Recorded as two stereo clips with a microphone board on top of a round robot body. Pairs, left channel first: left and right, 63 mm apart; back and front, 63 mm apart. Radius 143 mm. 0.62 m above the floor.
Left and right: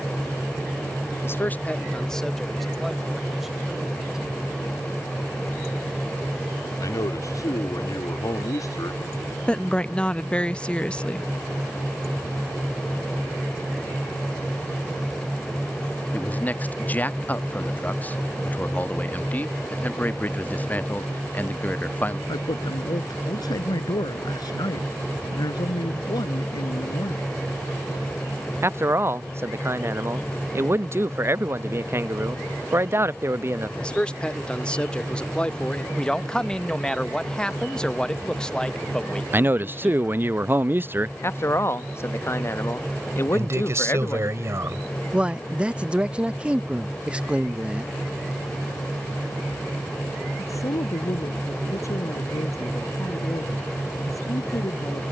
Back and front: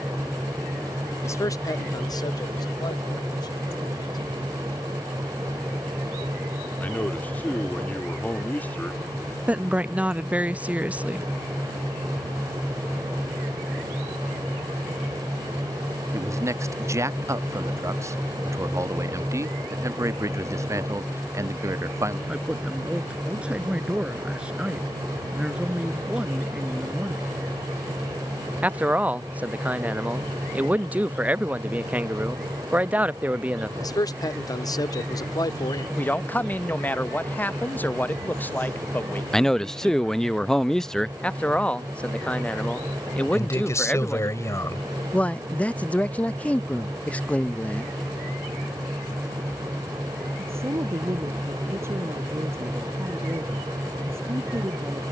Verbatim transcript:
His first patent on the subject was quite important. I noticed too when you were home Easter. Button Bright nodded very seriously. It was next jacked up from the trucks, which were hauled away empty, the temporary bridge was dismantled, and the girder finally... I put them both outside my door last night. There's only one in the morning. After all, said the kind animal, it wouldn't do for everyone to be a kangaroo, for I doubt if there would be enough. His first patent on the subject was applied for in... We don't come in no matter what happens or what it looks like, but wait. I noticed too when you were home Easter. After all, said the kind animal, it wouldn't do for everyone. Dick is still very young. Why, that's the direction I came from, exclaimed the lad. Some of the women were pitching their hands on the hard labor, stimulated by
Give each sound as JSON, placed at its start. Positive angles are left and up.
{"t": 1.2, "sound": "a man speaking", "azimuth_deg": 135}
{"t": 6.8, "sound": "a man speaking", "azimuth_deg": 115}
{"t": 9.5, "sound": "a woman speaking", "azimuth_deg": 35}
{"t": 16.1, "sound": "a man speaking", "azimuth_deg": 30}
{"t": 22.3, "sound": "a man speaking", "azimuth_deg": 75}
{"t": 28.6, "sound": "a man speaking", "azimuth_deg": -60}
{"t": 33.8, "sound": "a man speaking", "azimuth_deg": 165}
{"t": 36.0, "sound": "a man speaking", "azimuth_deg": 155}
{"t": 39.3, "sound": "a man speaking", "azimuth_deg": -105}
{"t": 41.2, "sound": "a man speaking", "azimuth_deg": 115}
{"t": 43.3, "sound": "a man speaking", "azimuth_deg": -135}
{"t": 45.1, "sound": "a man speaking", "azimuth_deg": -140}
{"t": 50.4, "sound": "a woman speaking", "azimuth_deg": 50}